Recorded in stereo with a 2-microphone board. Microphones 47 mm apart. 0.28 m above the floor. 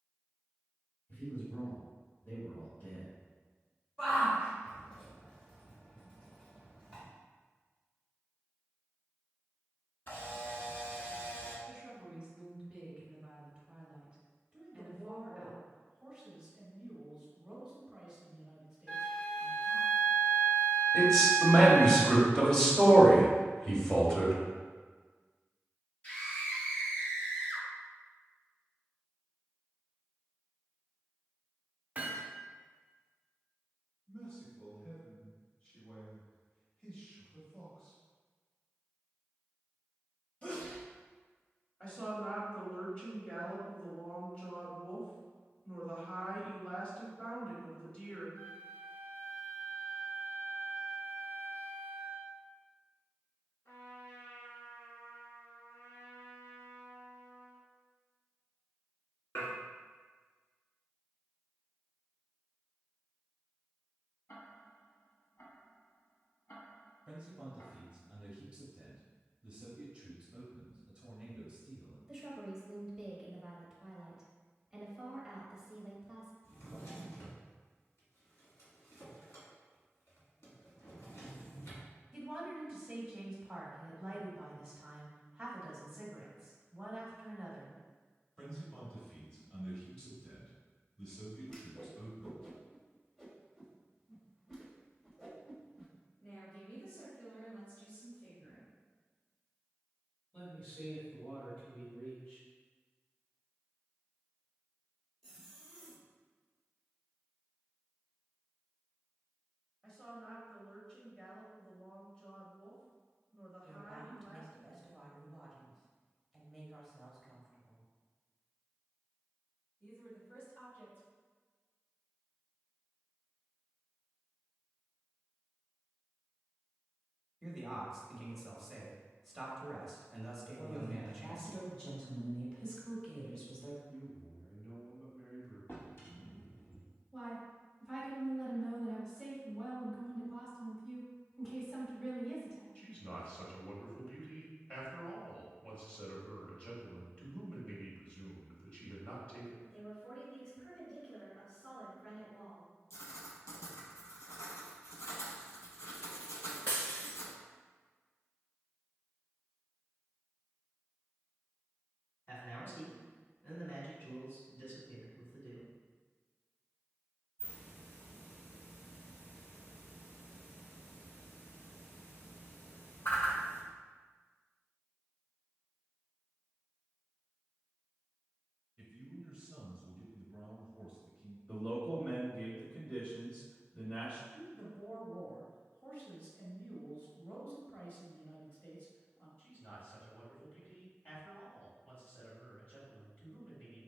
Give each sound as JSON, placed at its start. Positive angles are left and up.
{"t": 1.1, "sound": "a man speaking", "side_deg": 45, "distance_m": 1.4}
{"t": 4.0, "sound": "a shout", "side_deg": 20, "distance_m": 1.7}
{"t": 10.1, "sound": "a camera shutter", "side_deg": 50, "distance_m": 0.9}
{"t": 11.7, "sound": "a woman speaking", "side_deg": -20, "distance_m": 1.4}
{"t": 14.5, "sound": "a man speaking", "side_deg": -15, "distance_m": 1.2}
{"t": 18.9, "sound": "a flute", "side_deg": 20, "distance_m": 1.0}
{"t": 20.9, "sound": "a man speaking", "side_deg": 10, "distance_m": 0.9}
{"t": 26.0, "sound": "a scream", "side_deg": 35, "distance_m": 1.0}
{"t": 31.9, "sound": "hammering", "side_deg": -35, "distance_m": 0.9}
{"t": 34.1, "sound": "a man speaking", "side_deg": 25, "distance_m": 1.0}
{"t": 40.4, "sound": "a sneeze", "side_deg": 25, "distance_m": 1.0}
{"t": 41.8, "sound": "a woman speaking", "side_deg": 25, "distance_m": 1.4}
{"t": 48.4, "sound": "a flute", "side_deg": 45, "distance_m": 0.8}
{"t": 53.6, "sound": "a trumpet", "side_deg": 65, "distance_m": 1.2}
{"t": 59.4, "sound": "dishes clattering", "side_deg": 75, "distance_m": 1.9}
{"t": 64.3, "sound": "ticking", "side_deg": 65, "distance_m": 0.7}
{"t": 67.1, "sound": "a man speaking", "side_deg": -20, "distance_m": 1.1}
{"t": 72.1, "sound": "a woman speaking", "side_deg": -10, "distance_m": 1.0}
{"t": 76.4, "sound": "a drawer", "side_deg": 70, "distance_m": 1.3}
{"t": 82.1, "sound": "a woman speaking", "side_deg": -10, "distance_m": 1.2}
{"t": 88.4, "sound": "a man speaking", "side_deg": 20, "distance_m": 1.3}
{"t": 91.5, "sound": "a whoosh", "side_deg": 10, "distance_m": 1.0}
{"t": 96.2, "sound": "a woman speaking", "side_deg": 40, "distance_m": 1.7}
{"t": 100.3, "sound": "a man speaking", "side_deg": 40, "distance_m": 1.5}
{"t": 105.2, "sound": "a zipper", "side_deg": 10, "distance_m": 0.9}
{"t": 109.8, "sound": "a woman speaking", "side_deg": 15, "distance_m": 0.9}
{"t": 113.6, "sound": "a woman speaking", "side_deg": 0, "distance_m": 1.0}
{"t": 119.8, "sound": "a woman speaking", "side_deg": 40, "distance_m": 1.6}
{"t": 127.4, "sound": "a man speaking", "side_deg": 0, "distance_m": 0.9}
{"t": 130.6, "sound": "a woman speaking", "side_deg": 20, "distance_m": 1.5}
{"t": 133.9, "sound": "a man speaking", "side_deg": 10, "distance_m": 1.1}
{"t": 135.7, "sound": "a drawer", "side_deg": 50, "distance_m": 0.9}
{"t": 137.1, "sound": "a woman speaking", "side_deg": 10, "distance_m": 1.3}
{"t": 142.8, "sound": "a man speaking", "side_deg": 30, "distance_m": 1.1}
{"t": 149.6, "sound": "a woman speaking", "side_deg": 15, "distance_m": 1.6}
{"t": 152.9, "sound": "writing", "side_deg": 80, "distance_m": 0.6}
{"t": 156.7, "sound": "breaking glass", "side_deg": 60, "distance_m": 1.2}
{"t": 162.3, "sound": "a man speaking", "side_deg": 55, "distance_m": 2.0}
{"t": 167.4, "sound": "a hiss", "side_deg": 55, "distance_m": 1.1}
{"t": 173.1, "sound": "a whoosh", "side_deg": 50, "distance_m": 0.8}
{"t": 178.8, "sound": "a man speaking", "side_deg": -20, "distance_m": 1.3}
{"t": 181.5, "sound": "a man speaking", "side_deg": 25, "distance_m": 1.2}
{"t": 184.3, "sound": "a man speaking", "side_deg": 40, "distance_m": 1.1}
{"t": 189.4, "sound": "a man speaking", "side_deg": 40, "distance_m": 1.7}